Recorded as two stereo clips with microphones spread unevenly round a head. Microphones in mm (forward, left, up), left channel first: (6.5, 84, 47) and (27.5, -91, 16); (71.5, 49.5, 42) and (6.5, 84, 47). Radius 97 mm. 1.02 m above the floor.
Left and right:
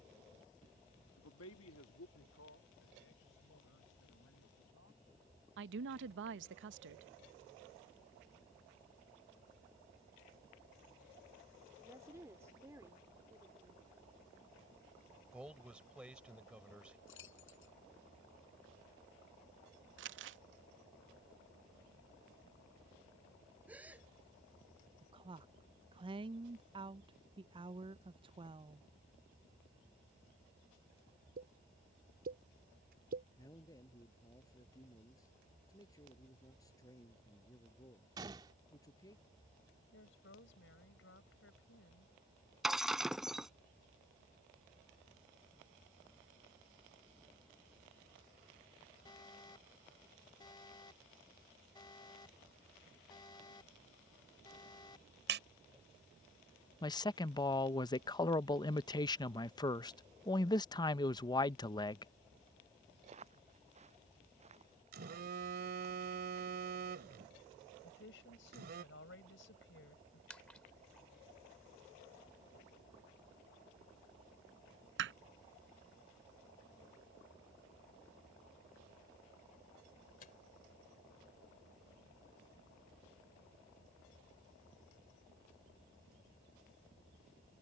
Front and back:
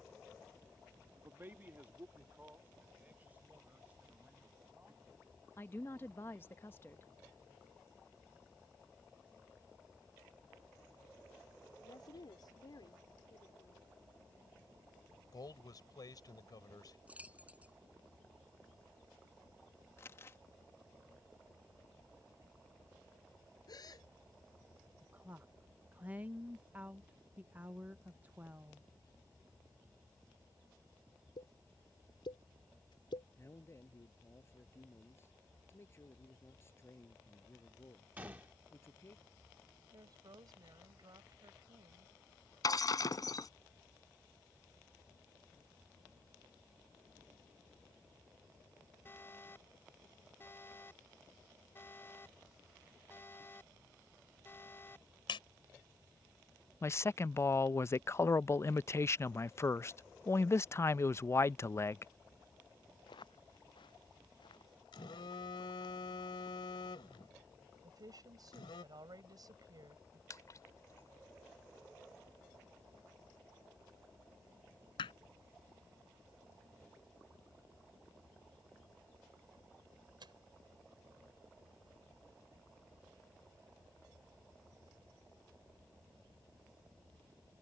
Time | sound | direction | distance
1.2 | a man speaking | 95° left | ?
5.6 | a woman speaking | 95° right | ?
11.8 | a woman speaking | 10° right | ?
15.3 | a man speaking | straight ahead | ?
17.1 | keys jangling | 80° left | ?
20.0 | crumpling | 95° right | ?
23.7 | a gasp | straight ahead | ?
25.0 | a woman speaking | 135° right | ?
31.4 | a pop | 45° right | ?
33.4 | a man speaking | 25° left | ?
38.2 | a gunshot | 155° right | ?
39.9 | a woman speaking | 125° left | ?
42.6 | breaking glass | 5° left | ?
49.0 | an alarm | 30° left | ?
55.3 | a clap | 55° right | ?
56.8 | a man speaking | 25° left | ?
63.1 | footsteps | 30° right | ?
64.9 | a phone buzzing | 50° right | ?
67.8 | a woman speaking | 125° left | ?
70.3 | a splash | 15° left | ?
75.0 | hammering | 65° right | ?
80.2 | tearing paper | 145° left | ?